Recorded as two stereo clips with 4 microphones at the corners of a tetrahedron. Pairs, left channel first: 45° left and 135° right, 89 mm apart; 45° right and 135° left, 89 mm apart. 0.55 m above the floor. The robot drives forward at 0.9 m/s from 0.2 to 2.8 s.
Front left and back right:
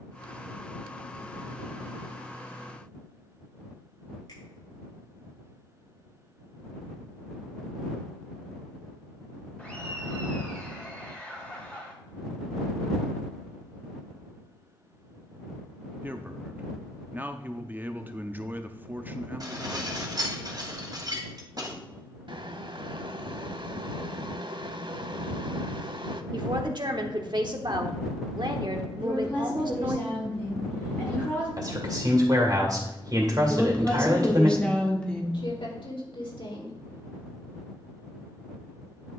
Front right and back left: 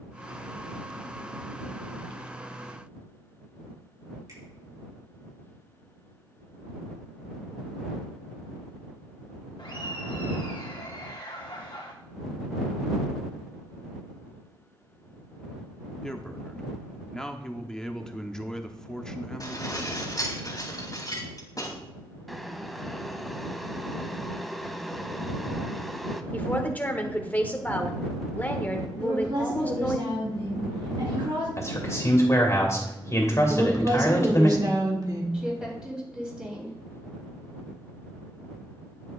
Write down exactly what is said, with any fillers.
Here, Bernard. Now he will be able to enjoy the fortune and the power. Before the German could face about, Lanyard, moving almost north... As for Cassim's warehouse, he entrusted it entirely to the... She affected disdain.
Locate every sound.
4.3 s a finger snap: 85° left, 5 m
9.6 s laughter: 35° right, 1.7 m
16.0 s a man speaking: 115° right, 0.6 m
19.4 s dishes clattering: 90° right, 2 m
22.3 s boiling: 135° right, 0.6 m
26.3 s a woman speaking: 115° right, 1.1 m
29.0 s a woman speaking: 110° left, 4 m
31.6 s a man speaking: 95° right, 2.5 m
33.5 s a woman speaking: 120° left, 1.7 m
35.3 s a woman speaking: 55° left, 3.5 m